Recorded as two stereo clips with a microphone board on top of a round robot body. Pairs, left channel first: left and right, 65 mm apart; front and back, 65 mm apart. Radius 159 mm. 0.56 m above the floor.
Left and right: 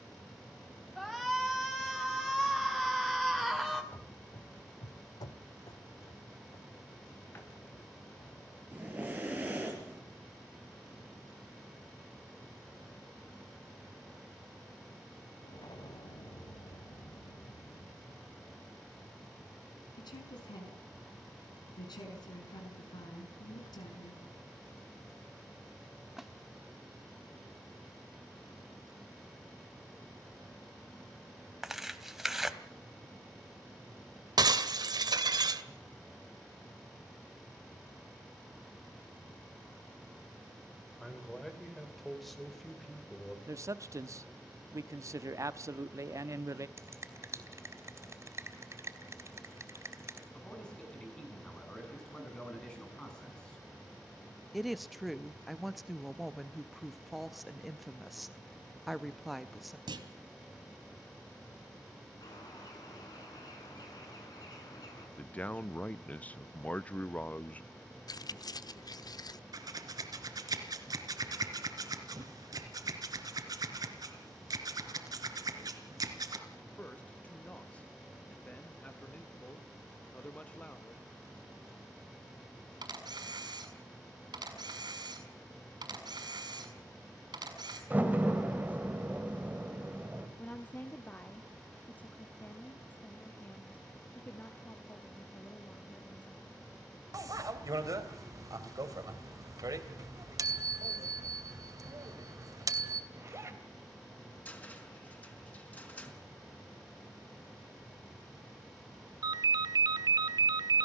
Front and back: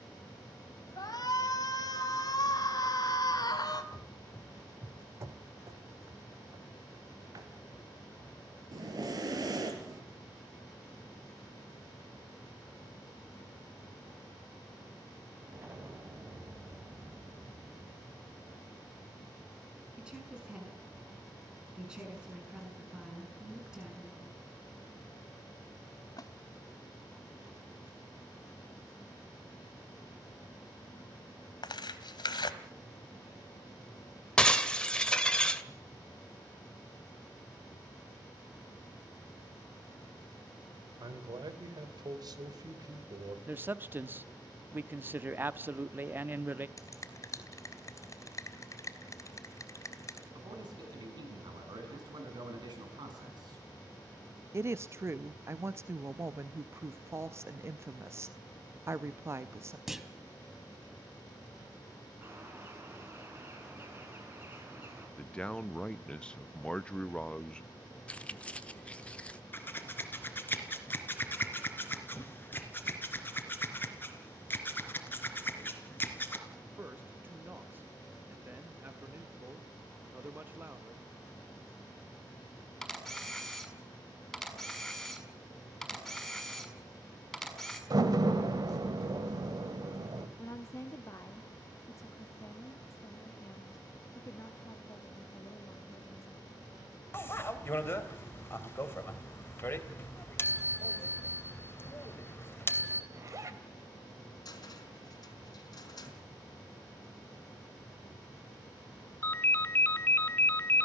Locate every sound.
1.0 s a shout: 5° left, 1.9 m
3.9 s running footsteps: 30° left, 1.1 m; by 9.6 s 150° left, 7 m
8.7 s breathing: 160° right, 5 m
15.4 s an explosion: 120° left, 3 m
20.0 s a woman speaking: 100° left, 6.5 m
26.2 s a splash: 5° right, 1.5 m
31.6 s tearing paper: 5° right, 1.6 m
34.4 s breaking glass: 80° right, 2.0 m
41.0 s a man speaking: straight behind, 3.5 m
43.5 s a man speaking: 125° right, 1.1 m
46.8 s a finger snap: 45° right, 3.5 m
50.3 s a man speaking: 170° left, 8 m
54.5 s a woman speaking: straight behind, 0.8 m
59.9 s a clunk: 95° right, 1.4 m
62.2 s a bird: 120° left, 7.5 m
65.2 s a man speaking: 50° left, 0.6 m
68.1 s keys jangling: 70° left, 1.1 m
69.5 s scissors: 65° right, 3 m
76.5 s a man speaking: 145° left, 1.4 m
82.8 s a camera shutter: 85° right, 6.5 m
87.9 s a door slam: 160° right, 2.5 m
90.4 s a woman speaking: 30° left, 1.7 m
97.1 s a bicycle bell: 55° right, 2.5 m
103.1 s a zipper: 140° right, 2.5 m
104.5 s a cupboard door: 25° left, 4.5 m
109.2 s a ringtone: 60° right, 0.6 m